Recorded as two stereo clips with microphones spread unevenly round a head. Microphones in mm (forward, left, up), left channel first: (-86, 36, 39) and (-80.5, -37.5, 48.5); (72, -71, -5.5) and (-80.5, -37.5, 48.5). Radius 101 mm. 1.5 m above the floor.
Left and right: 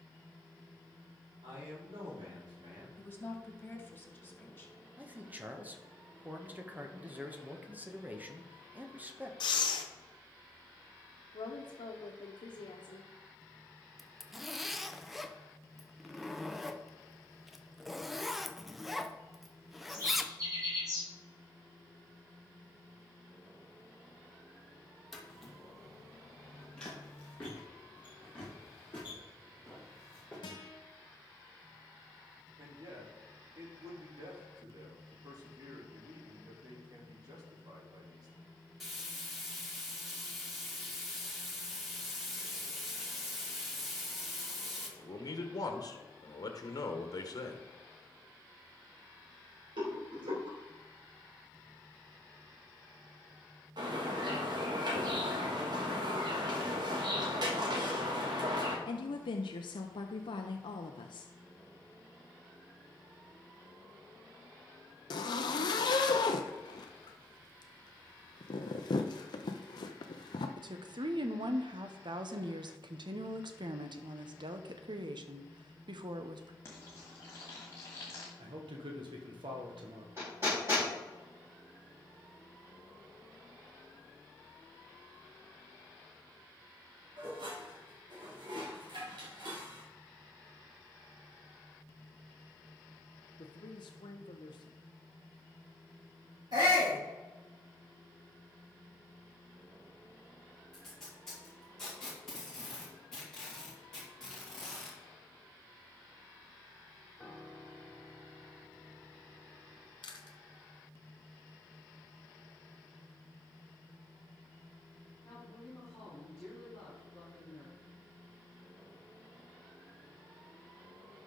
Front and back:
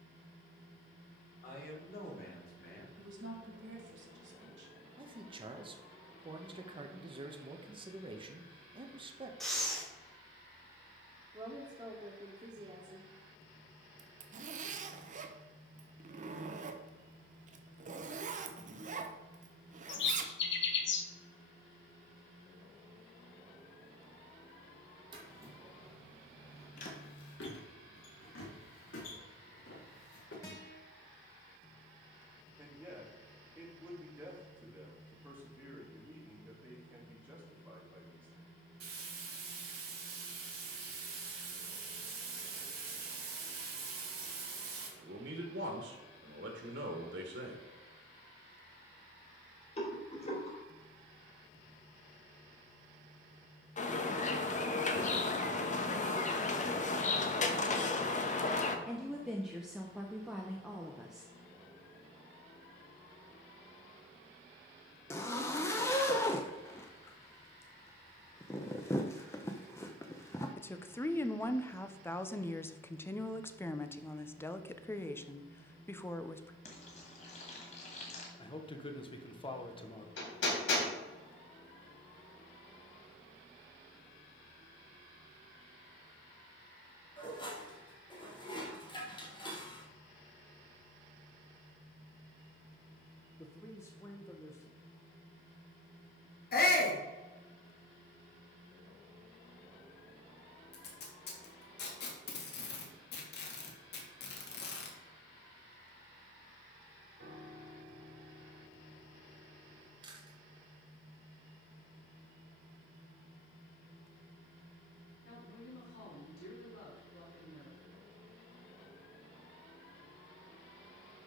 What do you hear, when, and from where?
1.4 s a man speaking: 35° right, 4.5 m
3.0 s a woman speaking: 160° left, 2 m
5.0 s a man speaking: 150° right, 1.0 m
9.4 s breathing: 75° left, 0.9 m
11.3 s a woman speaking: 100° left, 1.0 m
14.0 s a zipper: 170° right, 0.8 m
19.9 s a bird: 20° right, 1.1 m
25.1 s footsteps: 170° right, 2 m; by 30.3 s 10° left, 5.5 m
30.4 s a guitar: 65° left, 1.4 m
32.6 s a man speaking: 115° right, 3.5 m
38.8 s frying: 175° right, 3.5 m
45.0 s a man speaking: 130° left, 1.3 m
49.8 s a rattle: 65° right, 3.5 m
53.8 s a bird: 60° right, 1.0 m
58.9 s a woman speaking: 90° left, 0.5 m
65.1 s a zipper: 65° left, 0.5 m
70.6 s a woman speaking: 90° right, 0.7 m
76.7 s frying: 45° left, 1.5 m
78.4 s a man speaking: 70° right, 1.3 m
80.2 s hammering: 10° right, 4.5 m
87.2 s dishes clattering: 80° right, 2 m
93.4 s a man speaking: 75° left, 0.6 m
96.5 s a shout: 35° right, 3 m
100.7 s tape being pulled: 10° left, 2 m
107.2 s a piano: 175° left, 3 m
110.0 s chewing: 100° left, 1.2 m
115.2 s a woman speaking: 25° left, 4 m